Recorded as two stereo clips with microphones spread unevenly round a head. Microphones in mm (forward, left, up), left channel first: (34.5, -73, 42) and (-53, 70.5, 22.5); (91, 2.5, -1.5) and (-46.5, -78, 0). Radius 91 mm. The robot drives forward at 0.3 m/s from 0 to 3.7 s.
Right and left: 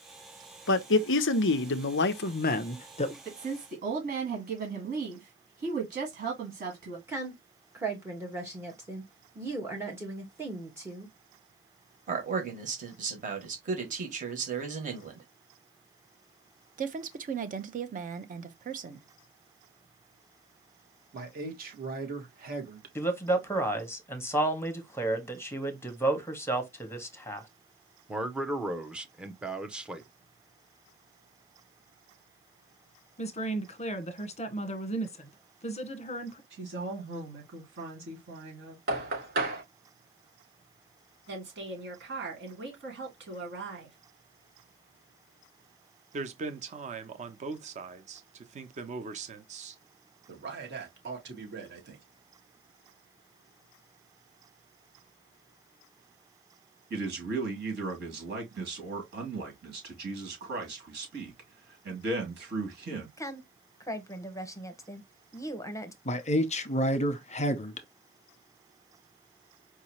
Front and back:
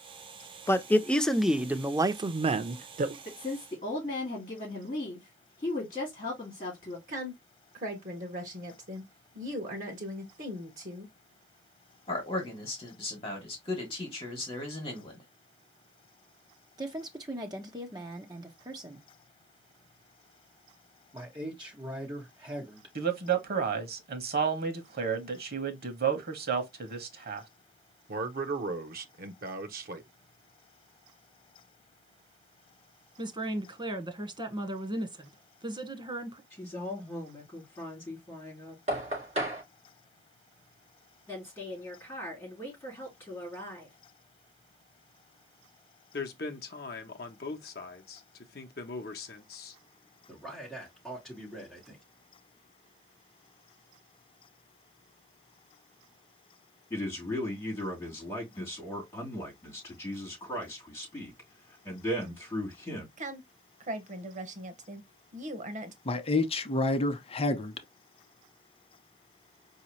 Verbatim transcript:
But it is a need in the life of men that... But since the old man had given him leave, he would just help himself to a... Come, cried Brenda, rushing up to them. You are not doing a thing, too. Our organist is about as good a teacher as there is in England. Difference between identity of man and of person. By H. Rider Haggard. She lifted up her eyes and solemnly declared that she would devote herself to this task. Margaret arose and bowed slightly. Miss Vrain declared that her stepmother was innocent, visited her in... She's all home, echoed Phronsie, flying up. Then stay in your car and wait for help to arrive. There's been time on both sides to think them over since... The riot act ought to be read, I think. It is really either of his likeness or unlikeness to Jesus Christ we speak, and then through him... Come, cried Brenda, rushing up to them. You are not... By H. Rider Haggard.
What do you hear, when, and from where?
0.7 s a man speaking: 45° right, 0.7 m; by 3.1 s 115° right, 0.6 m
3.2 s a woman speaking: 90° left, 1.9 m; by 7.0 s 95° left, 1.9 m
7.1 s a woman speaking: 170° right, 1.1 m
12.1 s a man speaking: 90° left, 1.5 m
16.8 s a woman speaking: 145° left, 0.8 m
21.1 s a man speaking: 145° left, 1.5 m
22.9 s a man speaking: 135° right, 1.1 m
28.1 s a man speaking: 160° right, 0.7 m
33.2 s a woman speaking: 100° right, 0.8 m
36.5 s a woman speaking: 110° left, 3 m
38.9 s knocking: 150° left, 3 m
41.3 s a woman speaking: 110° left, 3 m
46.1 s a man speaking: 70° left, 0.7 m
50.3 s a man speaking: 120° left, 1.8 m
56.9 s a man speaking: 105° left, 2.5 m
63.2 s a woman speaking: 130° right, 0.9 m
66.0 s a man speaking: 15° right, 0.7 m